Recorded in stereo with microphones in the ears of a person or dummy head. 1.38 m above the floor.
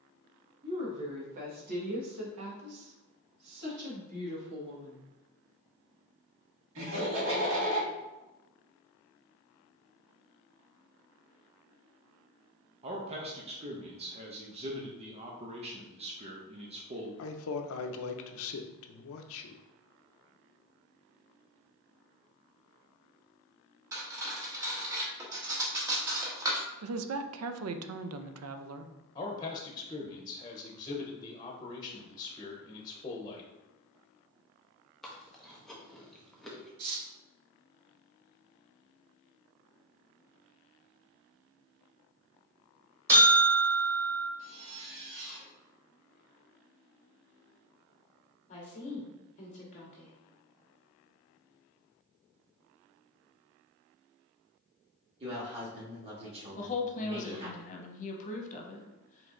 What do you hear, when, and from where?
0.6 s a woman speaking: 25° right (ahead or behind), 1.7 m; by 5.0 s 45° right (ahead or behind), 2.5 m
6.8 s laughter: 75° right (ahead or behind), 1.9 m
12.8 s a man speaking: 30° right (ahead or behind), 0.5 m
17.2 s a man speaking: 80° left, 0.5 m
23.9 s cutlery clinking: 20° right (ahead or behind), 0.9 m
26.8 s a woman speaking: 80° right, 0.5 m
29.1 s a man speaking: 25° left (ahead or behind), 0.7 m
35.0 s chewing: 5° left (ahead or behind), 0.8 m
36.8 s cutlery clinking: 60° right (ahead or behind), 2.0 m
43.1 s a buzzer: 20° right (ahead or behind), 1.7 m
44.4 s a zipper: 60° right (ahead or behind), 2.0 m
48.5 s a woman speaking: 40° left (ahead or behind), 1.5 m
55.2 s a man speaking: 35° right (ahead or behind), 1.5 m
56.6 s a woman speaking: 40° left (ahead or behind), 0.8 m